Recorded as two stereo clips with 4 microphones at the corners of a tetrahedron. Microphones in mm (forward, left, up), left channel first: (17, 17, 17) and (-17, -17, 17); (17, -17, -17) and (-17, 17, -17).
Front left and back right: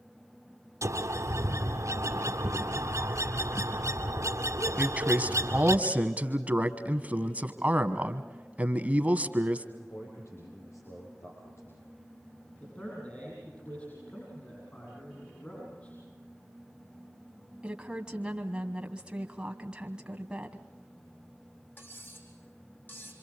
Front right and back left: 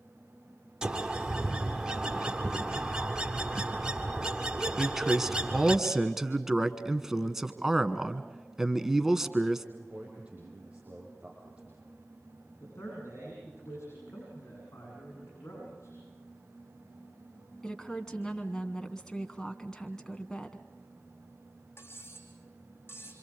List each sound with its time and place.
0.8 s a bird: 150° right, 2.0 m
4.8 s a man speaking: 155° right, 1.2 m
9.8 s a man speaking: 70° left, 6 m
12.6 s a man speaking: 15° right, 9 m
17.6 s a woman speaking: 105° right, 1.0 m
21.8 s cutlery clinking: 5° right, 4.5 m